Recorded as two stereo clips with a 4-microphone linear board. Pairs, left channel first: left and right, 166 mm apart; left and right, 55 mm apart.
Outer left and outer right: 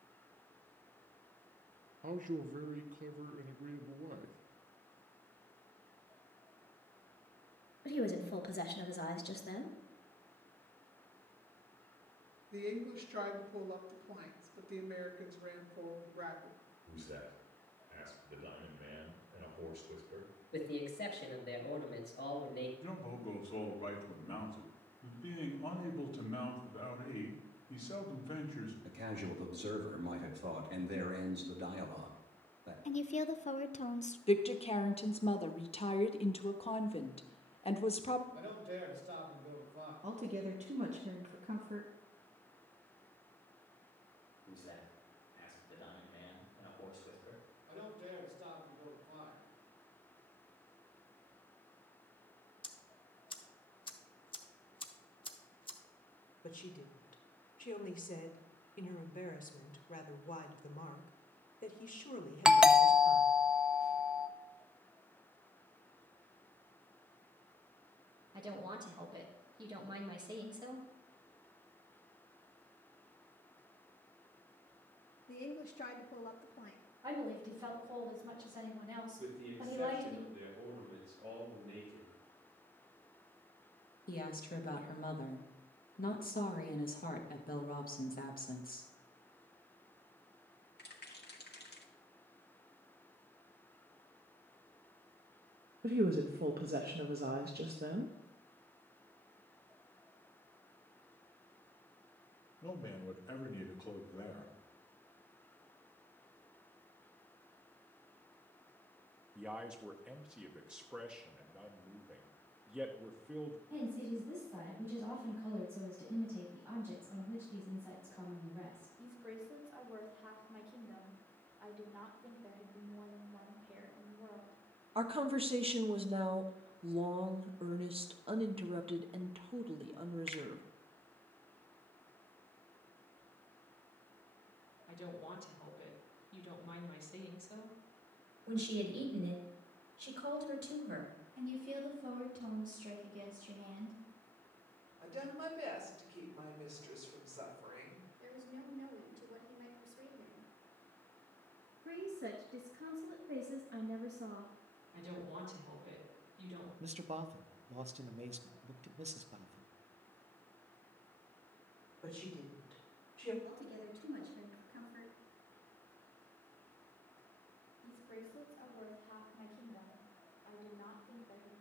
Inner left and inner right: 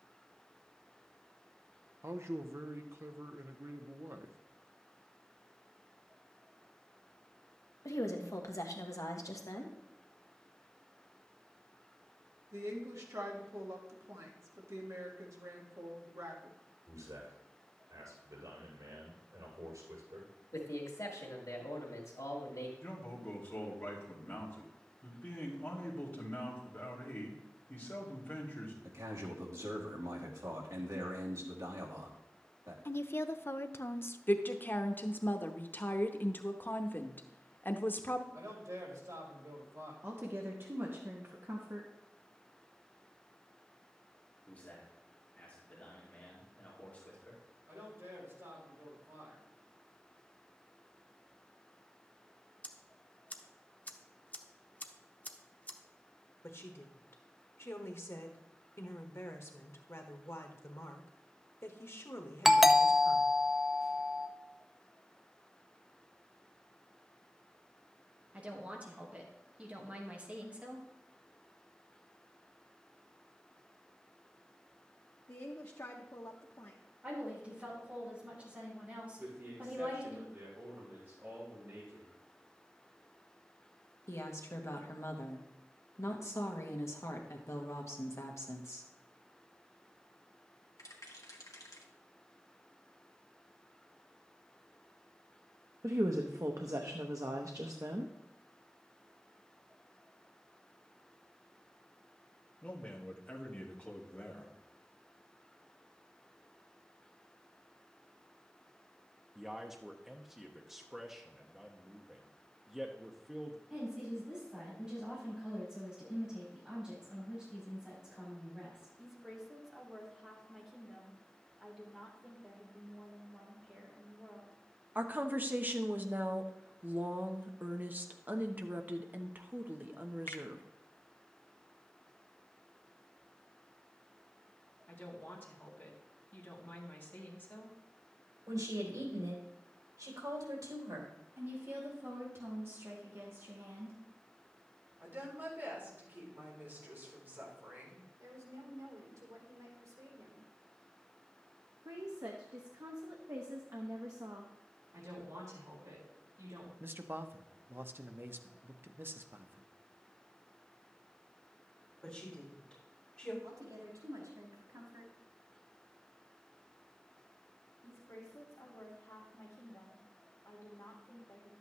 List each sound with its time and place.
2.0 s a man speaking: 50° right (ahead or behind), 0.7 m
7.8 s a woman speaking: 65° left (ahead or behind), 1.4 m
12.5 s a woman speaking: 65° right (ahead or behind), 1.8 m
16.9 s a man speaking: 80° right, 5.5 m
20.5 s a man speaking: 70° left (ahead or behind), 1.8 m
22.8 s a man speaking: 30° left (ahead or behind), 2 m
28.8 s a man speaking: 75° right (ahead or behind), 2.5 m
32.9 s a woman speaking: 45° left (ahead or behind), 0.5 m
34.3 s a woman speaking: 35° left (ahead or behind), 0.9 m
38.3 s a man speaking: 70° right (ahead or behind), 4 m
40.0 s a woman speaking: 40° right (ahead or behind), 1.2 m
44.5 s a man speaking: 25° left (ahead or behind), 2.5 m
47.7 s a man speaking: 50° right (ahead or behind), 5 m
52.6 s ticking: 30° left (ahead or behind), 0.8 m
56.4 s a woman speaking: 50° left (ahead or behind), 1.3 m
62.5 s a doorbell: 5° right (ahead or behind), 0.6 m
68.3 s a woman speaking: 25° right (ahead or behind), 1.4 m
75.3 s a woman speaking: 50° left (ahead or behind), 0.9 m
77.0 s a woman speaking: 25° right (ahead or behind), 5.5 m
79.2 s a man speaking: 40° right (ahead or behind), 4.5 m
84.1 s a woman speaking: 55° left (ahead or behind), 1.7 m
90.8 s a rattle: 70° left (ahead or behind), 1.4 m
95.8 s a woman speaking: 65° right (ahead or behind), 0.8 m
102.6 s a man speaking: 20° left (ahead or behind), 1.7 m
109.3 s a man speaking: 5° right (ahead or behind), 0.8 m
113.7 s a woman speaking: 15° right (ahead or behind), 5.5 m
119.0 s a woman speaking: 10° right (ahead or behind), 3 m
125.0 s a woman speaking: 35° right (ahead or behind), 0.9 m
130.3 s a finger snap: 50° left (ahead or behind), 0.9 m
134.9 s a woman speaking: 30° left (ahead or behind), 2 m
138.5 s a woman speaking: 80° right, 3 m
141.4 s a woman speaking: 50° right (ahead or behind), 2.5 m
145.0 s a woman speaking: 40° right (ahead or behind), 3.5 m
148.2 s a woman speaking: 85° right, 3.5 m
151.8 s a woman speaking: 70° right (ahead or behind), 1.0 m
154.9 s a woman speaking: 75° right (ahead or behind), 3.5 m
156.8 s a man speaking: 40° right (ahead or behind), 0.7 m
162.0 s a woman speaking: 5° left (ahead or behind), 6 m
163.4 s a woman speaking: 85° right, 5.5 m
167.8 s a woman speaking: 55° left (ahead or behind), 2 m